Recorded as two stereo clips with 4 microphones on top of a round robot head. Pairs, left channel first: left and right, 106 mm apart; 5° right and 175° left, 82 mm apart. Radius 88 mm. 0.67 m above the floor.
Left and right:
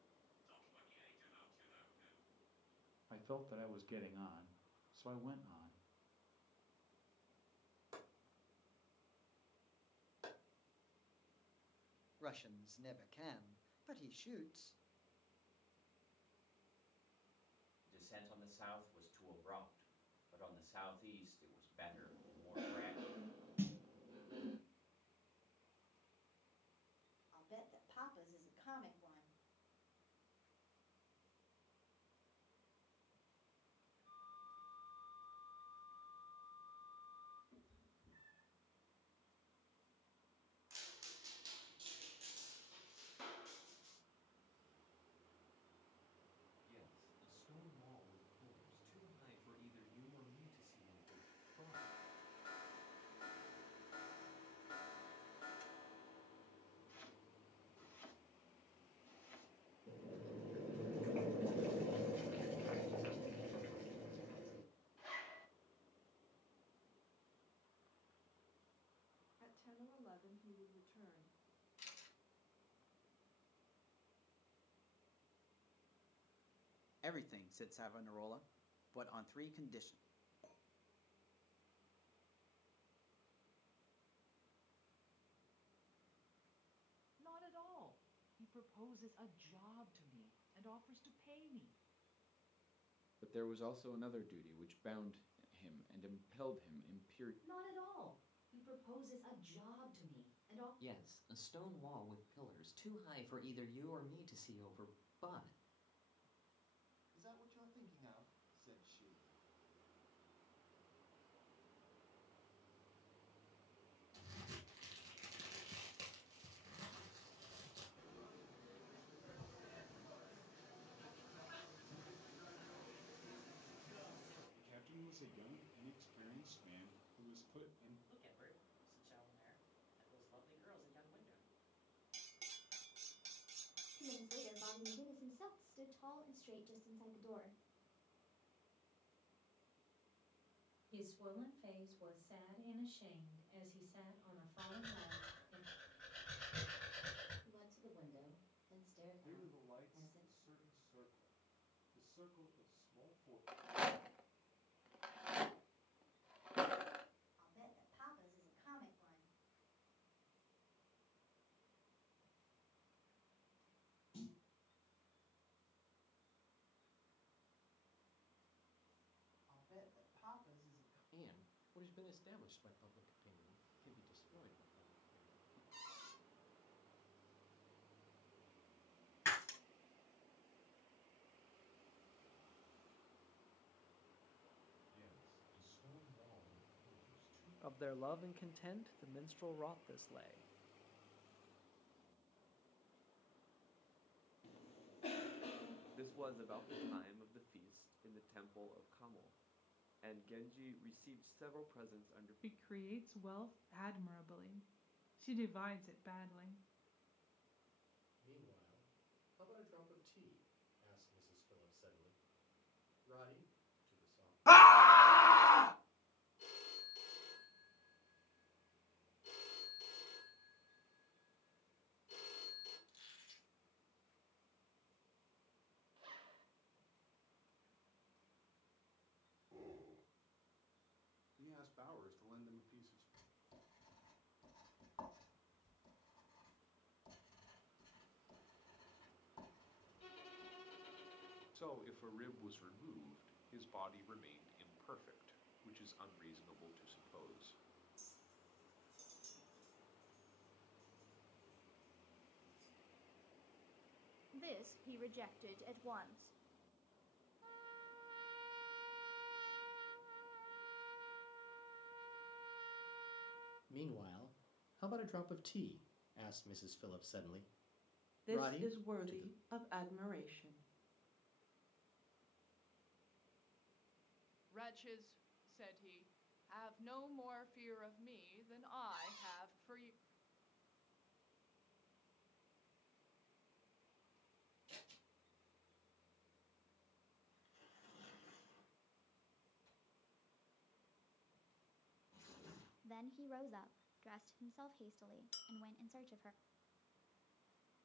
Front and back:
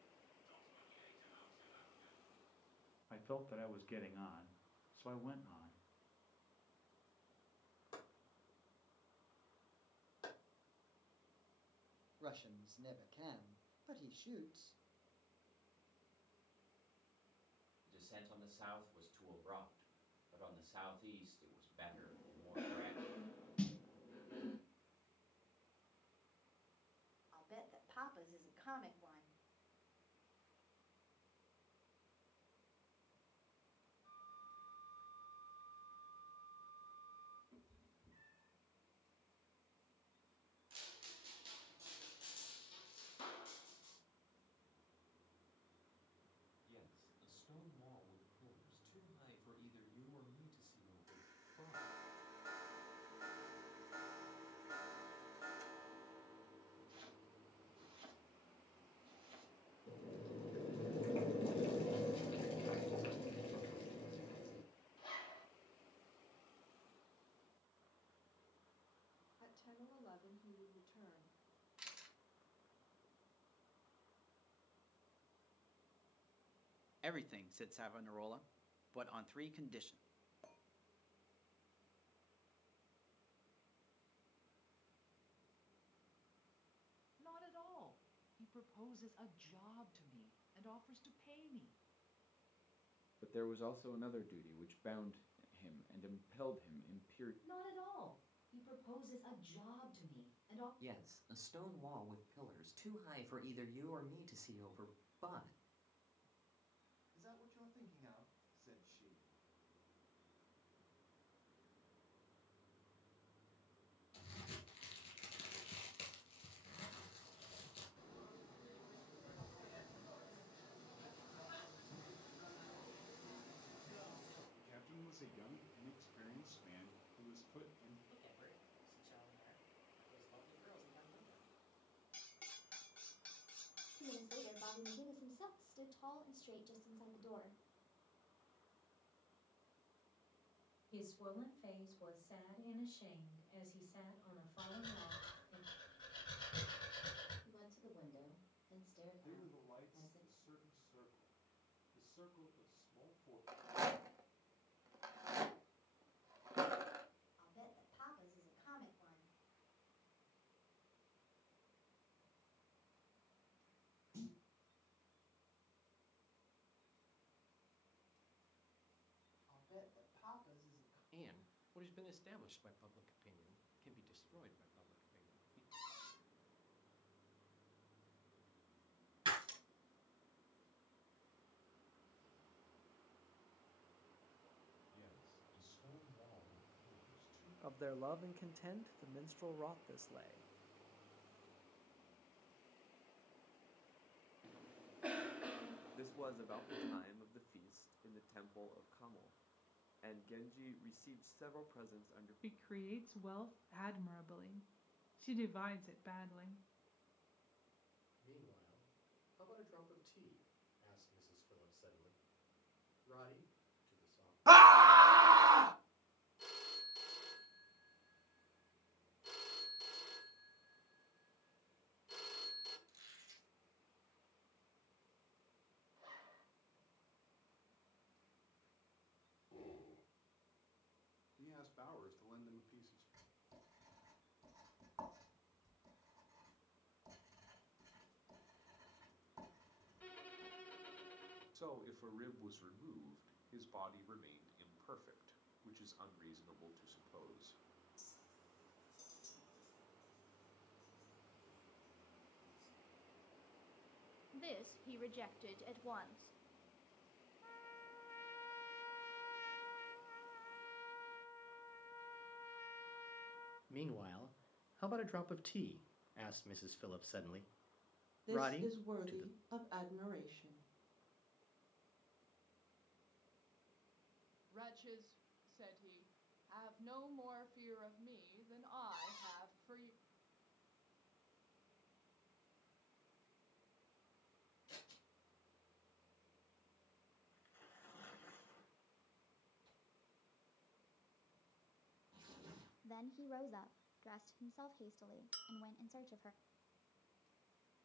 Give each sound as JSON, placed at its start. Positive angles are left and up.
{"t": 0.5, "sound": "whispering", "azimuth_deg": -5, "distance_m": 4.0}
{"t": 3.1, "sound": "a man speaking", "azimuth_deg": -65, "distance_m": 1.3}
{"t": 7.9, "sound": "chopping", "azimuth_deg": -35, "distance_m": 3.5}
{"t": 12.2, "sound": "a man speaking", "azimuth_deg": 175, "distance_m": 1.0}
{"t": 17.9, "sound": "a man speaking", "azimuth_deg": 150, "distance_m": 3.0}
{"t": 21.9, "sound": "a cough", "azimuth_deg": -60, "distance_m": 1.1}
{"t": 23.6, "sound": "a snare drum", "azimuth_deg": -60, "distance_m": 0.6}
{"t": 27.3, "sound": "a woman speaking", "azimuth_deg": 95, "distance_m": 2.0}
{"t": 34.0, "sound": "a flute", "azimuth_deg": 35, "distance_m": 1.0}
{"t": 37.5, "sound": "a cat meowing", "azimuth_deg": 135, "distance_m": 3.5}
{"t": 40.7, "sound": "footsteps", "azimuth_deg": -155, "distance_m": 2.0}
{"t": 46.7, "sound": "a man speaking", "azimuth_deg": 10, "distance_m": 4.5}
{"t": 51.1, "sound": "a chime", "azimuth_deg": 125, "distance_m": 2.5}
{"t": 56.9, "sound": "chopping", "azimuth_deg": 165, "distance_m": 2.5}
{"t": 59.9, "sound": "boiling", "azimuth_deg": -15, "distance_m": 2.5}
{"t": 65.0, "sound": "a zipper", "azimuth_deg": 0, "distance_m": 4.5}
{"t": 69.4, "sound": "a woman speaking", "azimuth_deg": 20, "distance_m": 1.9}
{"t": 71.8, "sound": "a camera shutter", "azimuth_deg": 95, "distance_m": 2.0}
{"t": 77.0, "sound": "a man speaking", "azimuth_deg": 105, "distance_m": 0.7}
{"t": 80.4, "sound": "a clink", "azimuth_deg": 80, "distance_m": 1.3}
{"t": 87.2, "sound": "a woman speaking", "azimuth_deg": -55, "distance_m": 1.0}
{"t": 93.2, "sound": "a man speaking", "azimuth_deg": -10, "distance_m": 0.7}
{"t": 97.4, "sound": "a woman speaking", "azimuth_deg": -10, "distance_m": 2.0}
{"t": 100.8, "sound": "a man speaking", "azimuth_deg": 130, "distance_m": 1.8}
{"t": 107.1, "sound": "a man speaking", "azimuth_deg": -135, "distance_m": 1.8}
{"t": 114.1, "sound": "a crack", "azimuth_deg": -25, "distance_m": 1.8}
{"t": 118.0, "sound": "frying", "azimuth_deg": 15, "distance_m": 4.0}
{"t": 124.6, "sound": "a man speaking", "azimuth_deg": -65, "distance_m": 1.1}
{"t": 128.1, "sound": "a man speaking", "azimuth_deg": 5, "distance_m": 5.0}
{"t": 132.1, "sound": "cutlery clinking", "azimuth_deg": -80, "distance_m": 1.0}
{"t": 134.0, "sound": "a woman speaking", "azimuth_deg": 10, "distance_m": 2.5}
{"t": 140.9, "sound": "a woman speaking", "azimuth_deg": -35, "distance_m": 4.0}
{"t": 144.6, "sound": "breathing", "azimuth_deg": 5, "distance_m": 5.0}
{"t": 147.4, "sound": "a woman speaking", "azimuth_deg": -30, "distance_m": 3.0}
{"t": 149.2, "sound": "a man speaking", "azimuth_deg": -35, "distance_m": 4.0}
{"t": 153.5, "sound": "a rattle", "azimuth_deg": -165, "distance_m": 1.4}
{"t": 157.4, "sound": "a woman speaking", "azimuth_deg": -20, "distance_m": 4.5}
{"t": 164.1, "sound": "a snare drum", "azimuth_deg": 120, "distance_m": 3.0}
{"t": 169.5, "sound": "a woman speaking", "azimuth_deg": -25, "distance_m": 4.5}
{"t": 171.1, "sound": "a man speaking", "azimuth_deg": 85, "distance_m": 1.2}
{"t": 175.7, "sound": "a cupboard door", "azimuth_deg": 20, "distance_m": 3.5}
{"t": 179.2, "sound": "breaking glass", "azimuth_deg": 155, "distance_m": 3.5}
{"t": 184.9, "sound": "a man speaking", "azimuth_deg": -20, "distance_m": 4.5}
{"t": 187.6, "sound": "a man speaking", "azimuth_deg": 155, "distance_m": 0.5}
{"t": 194.4, "sound": "a cough", "azimuth_deg": 100, "distance_m": 1.6}
{"t": 196.0, "sound": "a man speaking", "azimuth_deg": -30, "distance_m": 1.0}
{"t": 202.4, "sound": "a woman speaking", "azimuth_deg": 30, "distance_m": 0.8}
{"t": 208.2, "sound": "a man speaking", "azimuth_deg": -40, "distance_m": 3.5}
{"t": 214.5, "sound": "a scream", "azimuth_deg": 145, "distance_m": 0.8}
{"t": 216.4, "sound": "a phone ringing", "azimuth_deg": 85, "distance_m": 1.5}
{"t": 222.9, "sound": "a squeak", "azimuth_deg": 130, "distance_m": 4.0}
{"t": 226.0, "sound": "a zipper", "azimuth_deg": -125, "distance_m": 0.6}
{"t": 229.5, "sound": "breathing", "azimuth_deg": -25, "distance_m": 0.7}
{"t": 231.4, "sound": "a man speaking", "azimuth_deg": -40, "distance_m": 1.8}
{"t": 233.1, "sound": "writing", "azimuth_deg": 130, "distance_m": 4.0}
{"t": 240.0, "sound": "a violin", "azimuth_deg": 60, "distance_m": 1.9}
{"t": 241.6, "sound": "a man speaking", "azimuth_deg": 165, "distance_m": 1.1}
{"t": 248.0, "sound": "a clink", "azimuth_deg": -60, "distance_m": 2.5}
{"t": 254.3, "sound": "a woman speaking", "azimuth_deg": -55, "distance_m": 0.6}
{"t": 257.4, "sound": "a trumpet", "azimuth_deg": -60, "distance_m": 0.5}
{"t": 263.7, "sound": "a man speaking", "azimuth_deg": 60, "distance_m": 0.8}
{"t": 268.3, "sound": "a woman speaking", "azimuth_deg": -165, "distance_m": 1.5}
{"t": 274.5, "sound": "a woman speaking", "azimuth_deg": 175, "distance_m": 0.8}
{"t": 278.9, "sound": "a cupboard door", "azimuth_deg": -40, "distance_m": 4.5}
{"t": 284.7, "sound": "scissors", "azimuth_deg": -45, "distance_m": 3.0}
{"t": 287.3, "sound": "tearing paper", "azimuth_deg": 55, "distance_m": 1.6}
{"t": 289.6, "sound": "tearing paper", "azimuth_deg": 150, "distance_m": 3.0}
{"t": 292.8, "sound": "a woman speaking", "azimuth_deg": -5, "distance_m": 0.6}
{"t": 295.3, "sound": "a clink", "azimuth_deg": 100, "distance_m": 0.7}